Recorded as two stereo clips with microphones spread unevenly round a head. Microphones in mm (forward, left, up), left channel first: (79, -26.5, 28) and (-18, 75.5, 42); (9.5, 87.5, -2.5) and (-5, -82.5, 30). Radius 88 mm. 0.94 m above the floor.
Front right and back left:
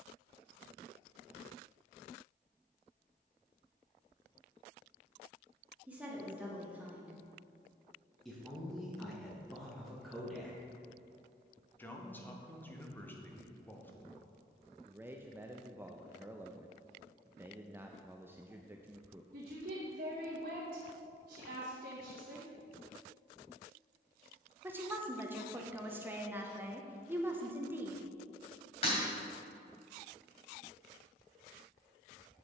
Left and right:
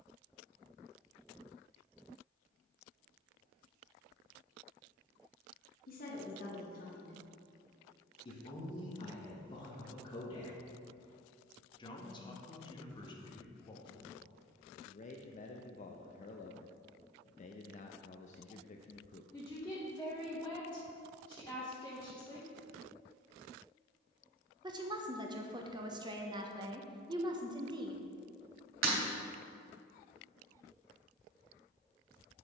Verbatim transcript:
He said it would double the time. If only I had bought our codec. Johns Hopkins University, Baltimore. Rage of Madame Duval and her lover. They did not call this injured victim a crook. Did you get very wet? She asked anxiously. But you mustn't let your foot go astray in that way. You mustn't indeed.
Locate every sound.
5.9 s a woman speaking: 55° left, 1.6 m
8.2 s a man speaking: 35° left, 1.3 m
11.8 s a man speaking: 25° left, 1.2 m
14.8 s a man speaking: 55° left, 0.5 m
19.3 s a woman speaking: 160° left, 1.1 m
24.6 s a woman speaking: 155° right, 0.8 m
28.8 s breaking glass: 105° right, 2.5 m